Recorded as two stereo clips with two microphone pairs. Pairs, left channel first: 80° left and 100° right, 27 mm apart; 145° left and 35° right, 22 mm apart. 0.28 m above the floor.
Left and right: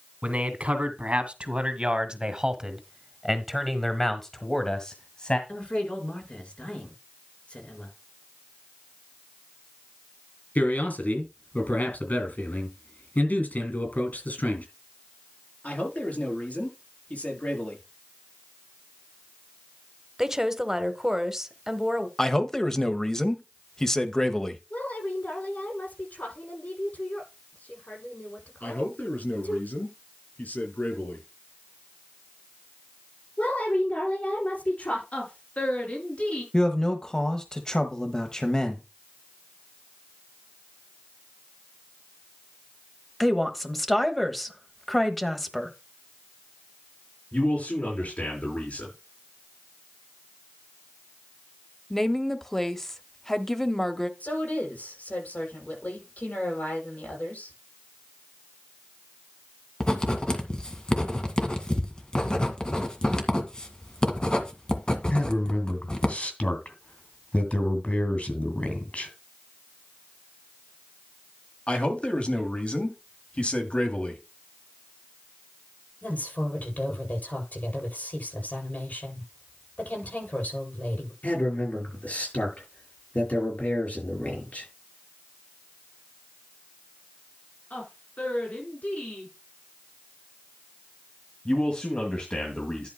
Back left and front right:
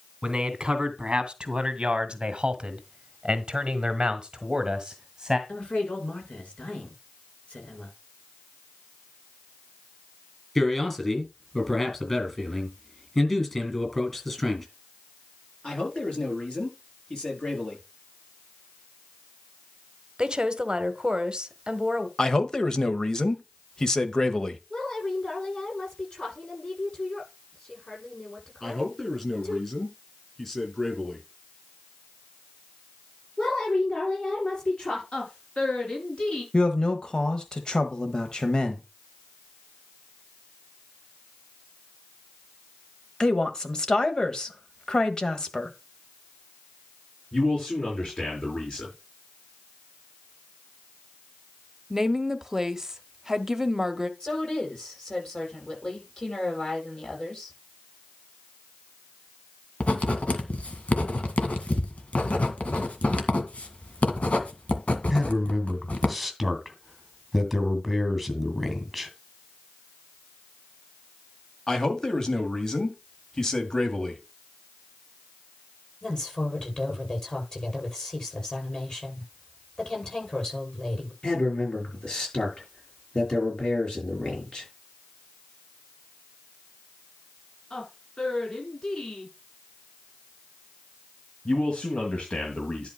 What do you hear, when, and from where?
0.2 s a man speaking: 85° right, 2.5 m; by 5.4 s 40° left, 1.6 m
5.5 s a man speaking: 120° left, 4 m
10.6 s a man speaking: 70° left, 4 m
15.6 s a man speaking: 100° left, 4.5 m
20.2 s a woman speaking: 45° right, 1.0 m
22.2 s a man speaking: 135° left, 1.0 m
24.7 s a woman speaking: 95° left, 9 m
28.6 s a man speaking: 70° left, 5.5 m
33.4 s a woman speaking: 95° left, 4.5 m
35.1 s a woman speaking: 110° left, 4.5 m
36.5 s a man speaking: 125° left, 1.1 m
43.2 s a woman speaking: 165° left, 1.3 m
47.3 s a man speaking: 100° left, 5.5 m
51.9 s a woman speaking: 10° left, 0.9 m
54.2 s a woman speaking: 90° left, 8.5 m
59.8 s writing: 135° left, 1.8 m
65.1 s a man speaking: 60° left, 2.5 m
71.7 s a man speaking: 95° left, 2 m
76.0 s a woman speaking: 85° left, 8.5 m
81.2 s a man speaking: 95° left, 5.5 m
87.7 s a woman speaking: 90° left, 3.5 m
91.5 s a man speaking: 115° left, 2 m